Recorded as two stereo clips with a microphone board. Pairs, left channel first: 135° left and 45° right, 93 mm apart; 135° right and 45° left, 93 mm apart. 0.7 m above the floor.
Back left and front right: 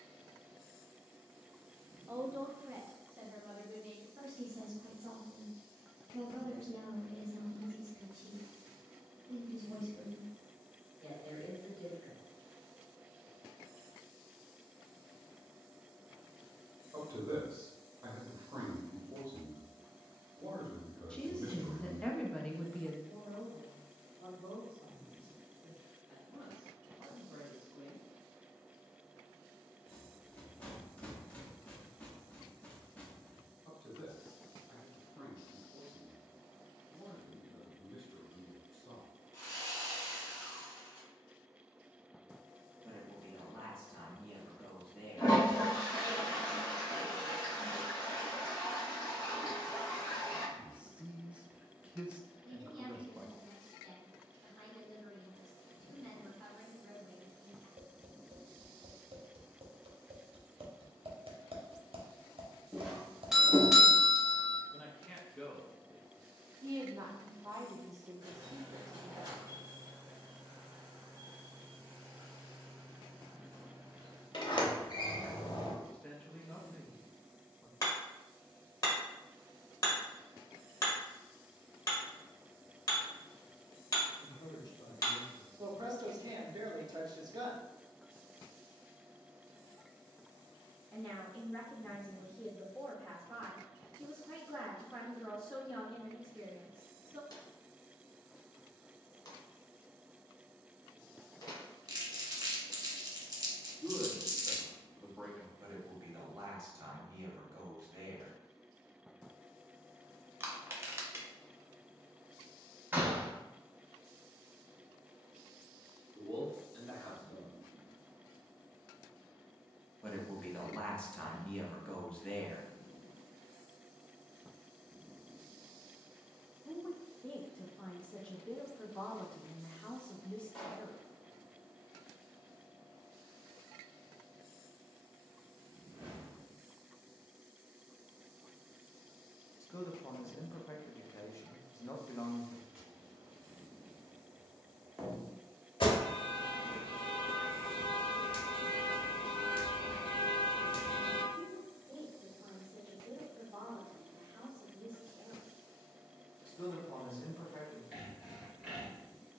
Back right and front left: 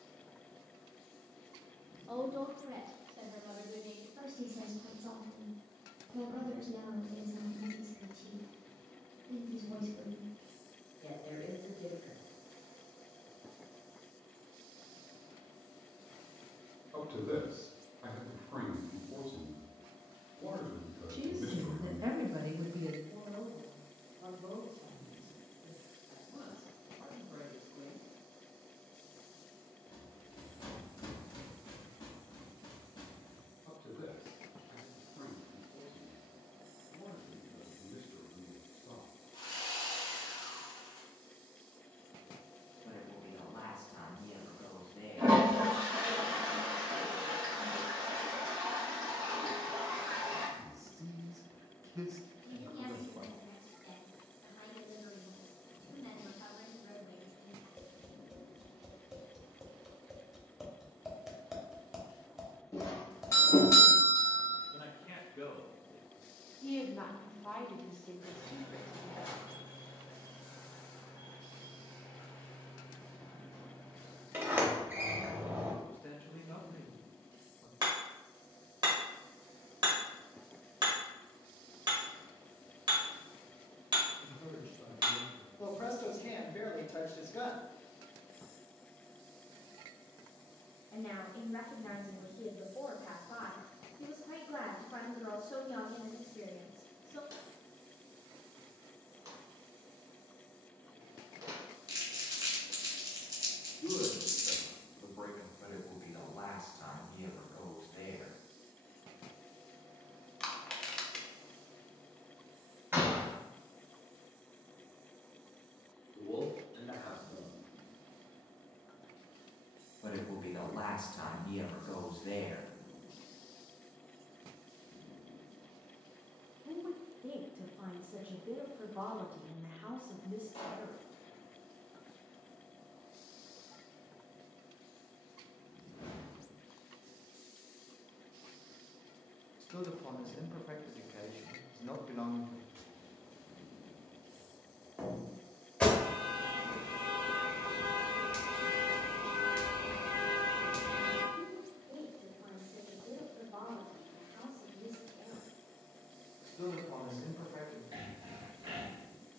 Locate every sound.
2.1 s a woman speaking: 30° right, 0.5 m; by 4.1 s 25° left, 1.4 m
4.2 s a woman speaking: 5° left, 1.1 m
11.0 s a woman speaking: 145° right, 2.0 m
16.9 s a man speaking: 10° right, 1.1 m
21.1 s a woman speaking: 55° left, 0.6 m
23.1 s a woman speaking: 30° left, 2.0 m
26.1 s a woman speaking: 10° left, 1.0 m
29.9 s a rattle: 155° right, 1.0 m
33.6 s a man speaking: 135° right, 1.9 m
39.3 s sawing: 170° right, 1.4 m
42.8 s a man speaking: 150° right, 1.1 m
45.2 s a toilet flushing: 85° left, 1.3 m
50.6 s a man speaking: 20° left, 0.6 m
52.4 s a woman speaking: 140° right, 1.9 m
57.8 s tapping: 40° right, 0.8 m
62.7 s a doorbell: 125° right, 1.0 m
64.7 s a man speaking: 155° right, 0.6 m
66.6 s a woman speaking: 60° right, 0.7 m
68.2 s a squeak: 100° right, 1.4 m
74.3 s a sliding door: 110° left, 0.7 m
75.8 s a man speaking: 160° right, 0.7 m
77.8 s hammering: 85° left, 1.3 m
84.2 s a man speaking: 165° left, 0.9 m
85.6 s a woman speaking: 80° right, 0.9 m
90.9 s a woman speaking: 145° right, 1.0 m
97.3 s a drawer: 90° left, 1.3 m
101.9 s crumpling: straight ahead, 1.1 m
103.8 s a man speaking: 135° right, 1.2 m
105.6 s a man speaking: 95° right, 1.3 m
110.4 s crushing: 65° right, 0.7 m
112.9 s a door slam: straight ahead, 0.7 m
116.2 s a man speaking: 160° right, 1.8 m
120.0 s a man speaking: 150° right, 0.8 m
126.7 s a woman speaking: 75° left, 0.6 m
130.5 s a pop: 145° right, 1.0 m
135.8 s a whoosh: 120° right, 1.7 m
139.6 s a man speaking: 160° left, 0.5 m
142.8 s tapping: 25° left, 1.1 m
145.8 s an alarm: 150° left, 0.9 m
151.3 s a woman speaking: 10° left, 1.0 m
156.4 s a man speaking: 170° right, 1.7 m
157.9 s sawing: 35° left, 1.7 m